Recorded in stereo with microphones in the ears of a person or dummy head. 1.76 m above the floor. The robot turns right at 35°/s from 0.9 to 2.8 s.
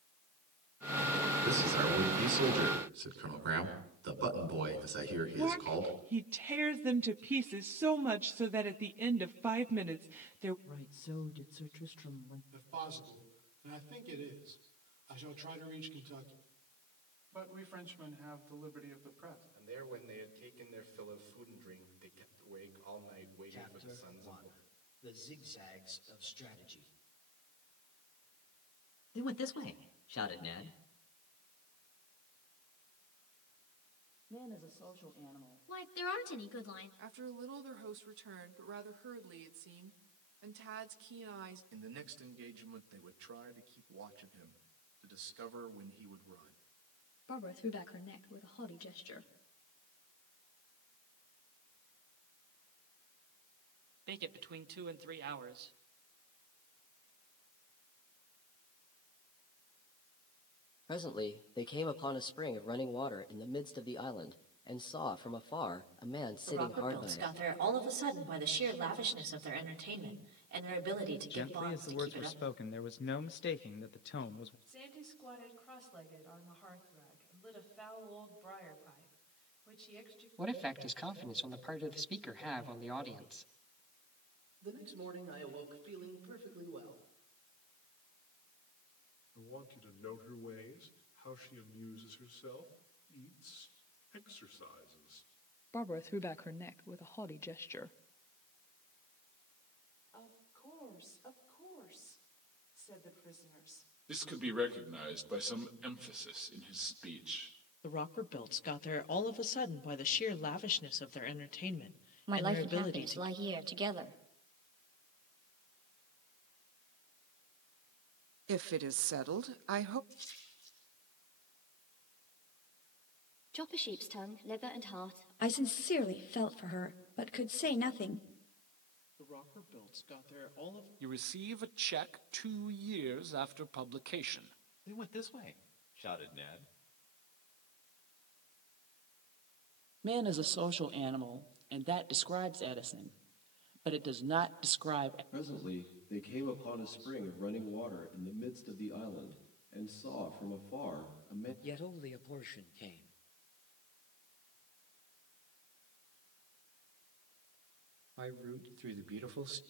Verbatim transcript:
"This is our would-be soldier," said Colonel Graham. "The Button Boy, as I hear he is called." He tears them to pieces so much so that at the end of five minutes there... Right, so did Sir Tristram when... If possible, and I think it is, I shall try to reach Kentucky. But we Frenchmen have the liberty of the press. And there, when they had taken their fill of food and drink, they kept awake all night waiting Chapter for the sons one. of... The zigzags of strategy. "They went this way," shouted Ned. Man is a social animal. Why, there aren't any good lines. After a little, their host returned, but rather hurriedly, it seemed, and Tad's keen eyes... In the next engagement, they would try to keep watch of him, to discover when he would run. Barbara threw back her neck with a haughty gesture. "Make it between two and three hours." Presently, they came upon a spring of running water in the midst of the island, and saw from afar a man sitting hard by it. Got there all of a sudden by the sheer lavishness of their entertainment and their ability to keep Gently as the words were spoken, there was no mistaking that the tone was... Sandy squatted cross-legged on the hearthrug and lit a foul old briar pipe, which he extricated... What effect does confidence on the part of the speaker have on the audience? "The next morning I awoke feeling perfectly well. I want you to note her ways, how she amuses herself, eats, exercises." Barbara threw back her neck with a haughty gesture. "Of course, of course," said the prisoners. This could be recognized by some emphasis in his speech. "The Rockford Belts got there all of a sudden by the sheer lavishness of their entertainment. My and life their and happiness lie here together." "If it is settled, I hope..." "Chop a sheep's tongue, liver and heart." I sincerely felt for her, but could say nothing. "The Rockford Belts got there all of..." "You receive a check two years after publication." "They went this way," shouted Ned. Man is a social animal, and that describes Addison. But it does not describe... Presently, they came upon a spring of running water in the midst of the island, and saw from afar a man... Yet only a portion came. I root through the beautiful...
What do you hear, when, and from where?
1.4 s a man speaking: 165° right, 6.5 m; by 5.9 s 120° right, 6.5 m
5.4 s a woman speaking: 10° right (ahead or behind), 0.9 m
10.7 s a woman speaking: 65° left (ahead or behind), 1.6 m
12.5 s a man speaking: 45° right (ahead or behind), 5 m
17.3 s a man speaking: 10° right (ahead or behind), 4.5 m
19.5 s a man speaking: 45° right (ahead or behind), 5.5 m
23.5 s a man speaking: 25° left (ahead or behind), 5 m
29.1 s a man speaking: 85° left, 1.4 m
34.3 s a woman speaking: 10° left (ahead or behind), 2 m
35.7 s a woman speaking: 80° left, 3 m
37.0 s a woman speaking: 60° right (ahead or behind), 1.8 m
41.7 s a man speaking: 65° right (ahead or behind), 2.5 m
47.3 s a woman speaking: 85° left, 2.5 m
54.1 s a man speaking: 60° right (ahead or behind), 1.8 m
60.9 s a man speaking: 20° left (ahead or behind), 1.0 m
66.5 s a woman speaking: 50° right (ahead or behind), 4.5 m
71.3 s a man speaking: 55° left (ahead or behind), 0.7 m
74.7 s a woman speaking: centre (ahead or behind), 8.5 m
80.4 s a man speaking: centre (ahead or behind), 3.5 m
84.6 s a man speaking: 35° right (ahead or behind), 7 m
89.3 s a man speaking: 80° left, 4.5 m
95.7 s a woman speaking: 15° left (ahead or behind), 0.8 m
100.1 s a woman speaking: 10° left (ahead or behind), 6 m
104.1 s a man speaking: 5° right (ahead or behind), 3 m
107.8 s a woman speaking: 50° left (ahead or behind), 1.4 m
112.3 s a woman speaking: 25° right (ahead or behind), 1.8 m
118.5 s a woman speaking: 75° right (ahead or behind), 0.7 m
120.1 s a splash: 15° left (ahead or behind), 8 m
123.5 s a woman speaking: 5° left (ahead or behind), 2.5 m
125.4 s a woman speaking: 50° left (ahead or behind), 1.5 m
129.2 s a woman speaking: 50° left (ahead or behind), 3 m
131.0 s a man speaking: 55° right (ahead or behind), 0.7 m
134.9 s a man speaking: 40° left (ahead or behind), 1.2 m
140.0 s a woman speaking: 30° right (ahead or behind), 1.2 m
145.3 s a man speaking: 50° left (ahead or behind), 2.5 m
151.6 s a man speaking: 45° left (ahead or behind), 1.0 m
158.2 s a man speaking: 70° right (ahead or behind), 2 m